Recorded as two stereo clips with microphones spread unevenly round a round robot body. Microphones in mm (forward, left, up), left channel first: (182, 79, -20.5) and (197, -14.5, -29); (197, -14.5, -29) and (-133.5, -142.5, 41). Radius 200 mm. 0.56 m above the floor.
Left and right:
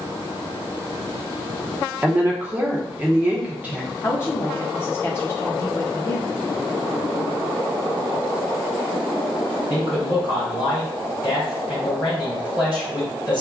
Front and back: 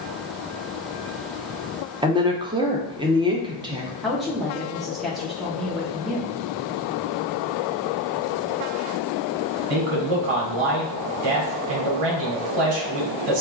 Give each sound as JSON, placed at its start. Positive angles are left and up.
{"t": 2.0, "sound": "a woman speaking", "azimuth_deg": -75, "distance_m": 0.6}
{"t": 4.0, "sound": "a woman speaking", "azimuth_deg": 75, "distance_m": 0.6}
{"t": 9.7, "sound": "a man speaking", "azimuth_deg": 175, "distance_m": 1.3}